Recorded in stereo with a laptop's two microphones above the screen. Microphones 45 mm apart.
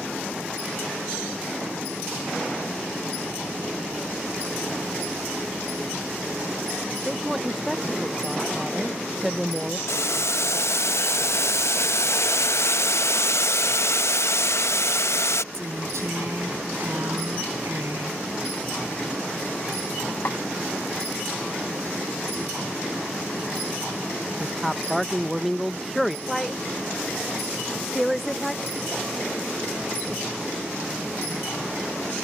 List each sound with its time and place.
7.0 s a woman speaking: centre (ahead or behind)
9.9 s boiling: 75° left (ahead or behind)
15.5 s a woman speaking: 80° right
20.2 s a snare drum: 50° left (ahead or behind)
24.4 s a man speaking: centre (ahead or behind)
26.3 s a woman speaking: centre (ahead or behind)